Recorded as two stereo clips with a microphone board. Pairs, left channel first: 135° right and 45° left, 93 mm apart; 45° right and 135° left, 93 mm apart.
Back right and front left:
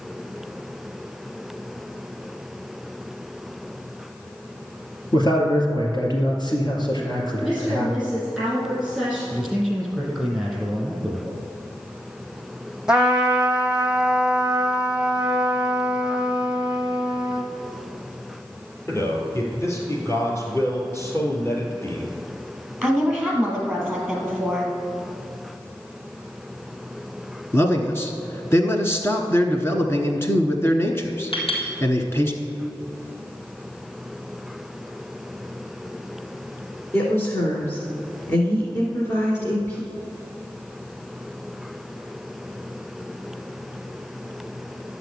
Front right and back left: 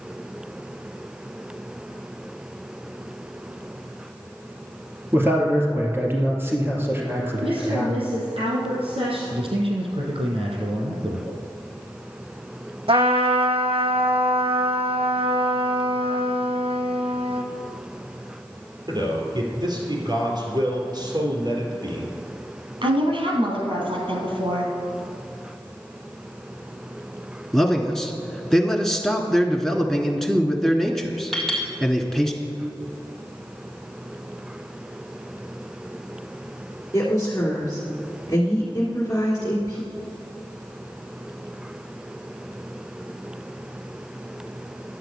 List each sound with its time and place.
5.1 s a man speaking: 160° right, 2.5 m
7.4 s a woman speaking: 140° left, 3.5 m
9.3 s a man speaking: 135° left, 3 m
12.9 s a trumpet: 125° left, 1.1 m
18.9 s a man speaking: 170° left, 3 m
22.8 s a woman speaking: 140° left, 2.5 m
27.5 s a man speaking: 125° right, 1.2 m
31.3 s a clink: 130° right, 2.5 m
36.9 s a woman speaking: 85° right, 2 m